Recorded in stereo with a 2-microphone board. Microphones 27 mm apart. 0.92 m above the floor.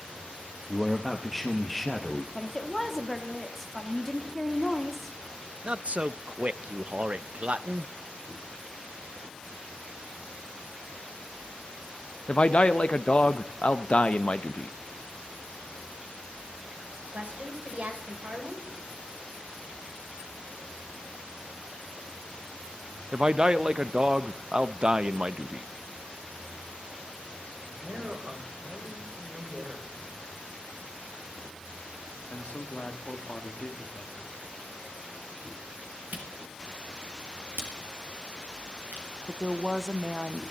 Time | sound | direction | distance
0.7 | a man speaking | 5° left (ahead or behind) | 1.1 m
2.4 | a woman speaking | 5° left (ahead or behind) | 1.8 m
5.6 | a man speaking | 45° right (ahead or behind) | 0.5 m
12.3 | a man speaking | 45° left (ahead or behind) | 0.7 m
17.1 | a woman speaking | 65° right (ahead or behind) | 3 m
23.1 | a man speaking | 30° right (ahead or behind) | 0.6 m
27.6 | a man speaking | 75° right (ahead or behind) | 5 m
32.3 | a man speaking | 45° left (ahead or behind) | 1.8 m
36.1 | a camera shutter | 75° right (ahead or behind) | 3.5 m
39.3 | a woman speaking | 15° right (ahead or behind) | 0.6 m